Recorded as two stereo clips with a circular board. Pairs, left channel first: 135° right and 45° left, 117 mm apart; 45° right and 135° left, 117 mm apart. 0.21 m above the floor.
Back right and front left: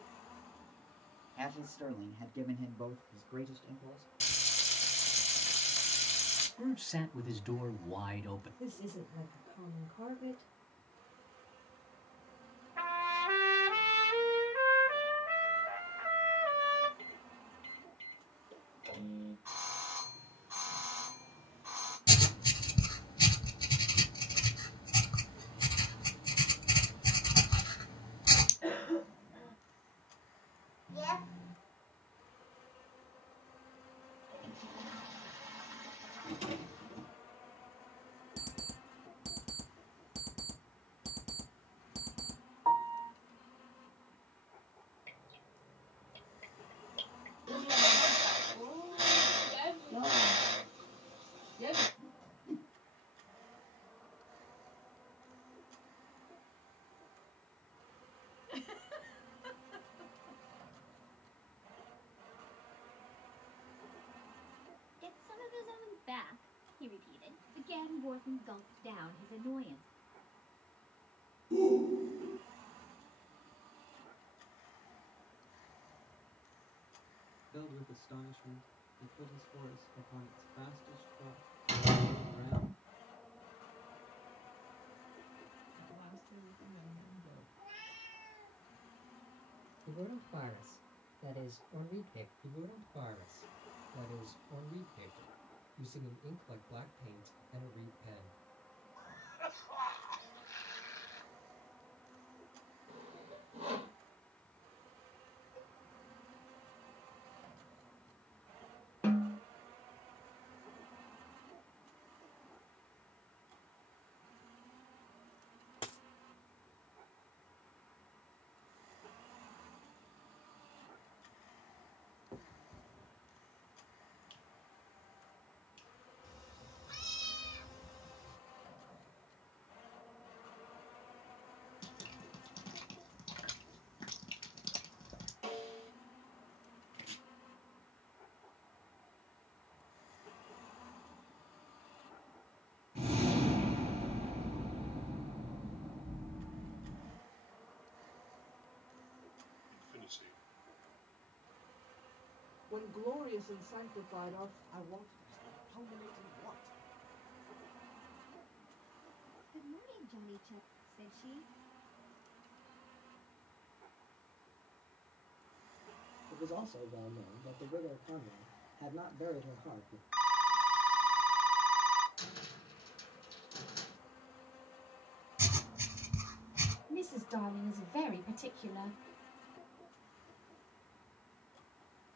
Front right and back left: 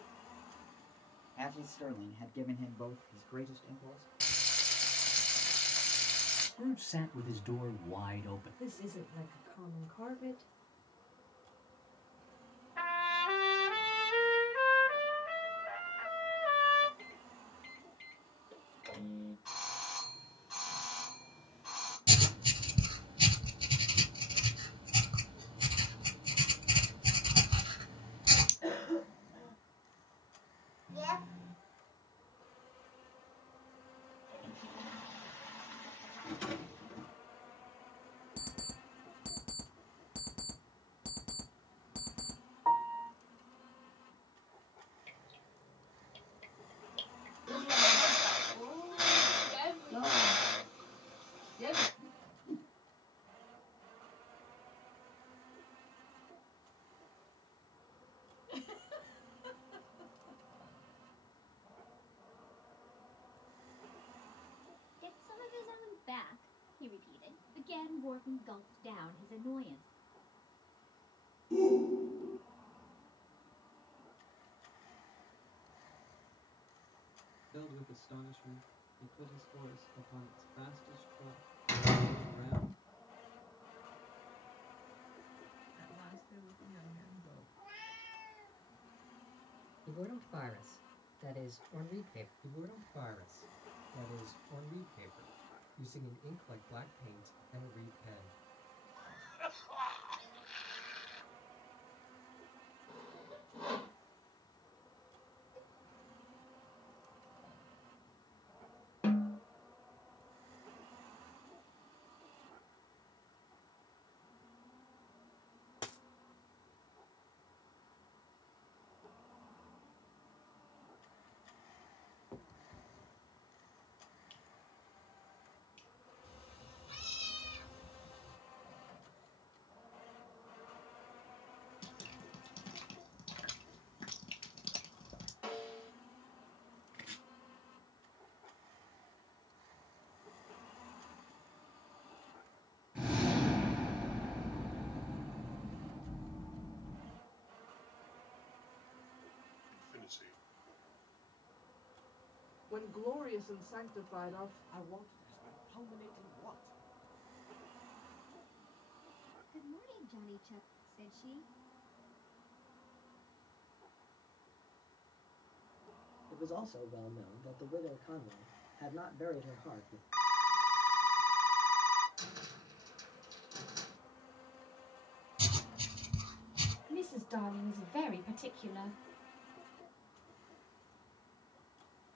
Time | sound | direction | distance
1.4 | a man speaking | 20° right | 1.3 m
4.2 | frying | 125° right | 1.3 m
6.6 | a man speaking | 50° right | 1.0 m
8.6 | a woman speaking | 40° left | 2 m
12.8 | a trumpet | 55° left | 1.6 m
17.0 | a microwave | 40° left | 2 m
19.4 | a doorbell | 55° left | 1.5 m
22.1 | writing | 175° left | 0.5 m
28.6 | a cough | 75° right | 1.1 m
30.9 | a child speaking | straight behind | 0.6 m
34.3 | a toilet flushing | 5° left | 1.0 m
36.2 | a rattle | 35° left | 2.5 m
38.4 | an alarm clock | 60° left | 2 m
42.6 | a piano | 80° left | 0.6 m
45.1 | dripping | 65° right | 1.4 m
47.5 | a bird | 50° left | 1.5 m
52.0 | a whoosh | 45° right | 1.3 m
58.5 | a giggle | 55° right | 0.9 m
65.0 | a woman speaking | 20° right | 1.5 m
67.5 | a woman speaking | 10° left | 1.9 m
71.5 | a shout | 50° left | 2.5 m
77.5 | a man speaking | 75° right | 1.7 m
81.7 | a door slam | 25° left | 3 m
85.8 | a woman speaking | 25° left | 3 m
87.5 | a cat meowing | 55° left | 2 m
89.9 | a man speaking | 50° left | 2.5 m
92.4 | a man speaking | 25° left | 2.5 m
99.0 | a cough | 125° right | 1.0 m
102.9 | sawing | 35° left | 2.5 m
105.5 | a cowbell | 30° right | 1.7 m
109.0 | a snare drum | 95° right | 1.1 m
115.8 | a dropped coin | 95° right | 0.6 m
122.3 | a finger snap | 25° left | 1.1 m
126.2 | a cat meowing | 75° right | 1.8 m
131.8 | dripping | 90° right | 0.8 m
135.4 | a snare drum | 60° left | 2 m
136.9 | chopping | 60° left | 1.8 m
142.9 | a whoosh | 55° left | 2.5 m
149.7 | a man speaking | 15° left | 2.5 m
152.7 | a woman speaking | 35° left | 2.5 m
154.7 | a man speaking | 15° left | 1.1 m
159.5 | a woman speaking | 40° left | 1.9 m
166.3 | a man speaking | 35° left | 2.5 m
170.1 | a phone ringing | 15° right | 0.6 m
172.2 | a cupboard door | 170° right | 0.7 m
175.4 | writing | 105° left | 0.7 m
176.9 | a woman speaking | 110° right | 1.1 m